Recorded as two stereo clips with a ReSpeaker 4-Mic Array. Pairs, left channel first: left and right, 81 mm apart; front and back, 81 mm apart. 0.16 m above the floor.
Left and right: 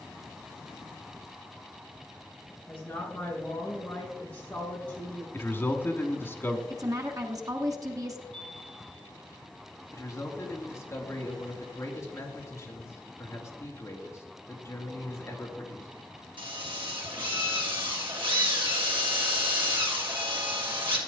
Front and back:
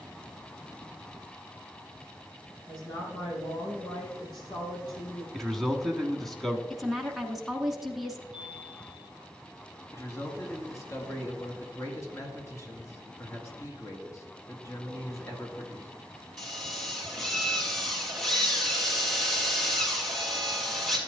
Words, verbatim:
Has not my long life in solitude... It resulted in the discovery... It's a matter I was always dubious... It resulted in the discovery of one of the greatest mathematicians, perhaps the greatest, that Germany has ever produced.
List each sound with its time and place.
2.7 s a woman speaking: 15° left, 5.5 m
5.3 s a man speaking: 80° left, 1.1 m
6.7 s a woman speaking: 95° right, 1.5 m
8.3 s a chime: 10° left, 3 m
9.9 s a man speaking: 45° left, 2.5 m
16.4 s a drill: 85° right, 3 m